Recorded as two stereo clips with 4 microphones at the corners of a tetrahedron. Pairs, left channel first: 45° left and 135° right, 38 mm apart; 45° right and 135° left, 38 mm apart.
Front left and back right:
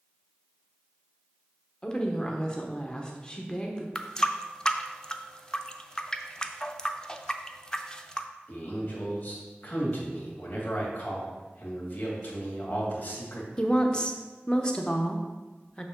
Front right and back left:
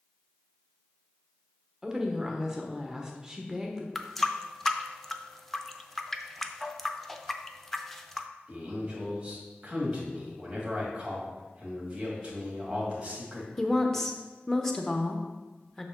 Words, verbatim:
Opening her eyes at last, she begged the The angels come to me whenever I call and reveal to me all the secret. He wants, most of all,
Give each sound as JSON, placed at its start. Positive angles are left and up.
{"t": 1.8, "sound": "a woman speaking", "azimuth_deg": 80, "distance_m": 1.1}
{"t": 4.0, "sound": "a running tap", "azimuth_deg": 30, "distance_m": 0.5}
{"t": 8.5, "sound": "a man speaking", "azimuth_deg": 80, "distance_m": 2.0}
{"t": 13.6, "sound": "a woman speaking", "azimuth_deg": 25, "distance_m": 0.7}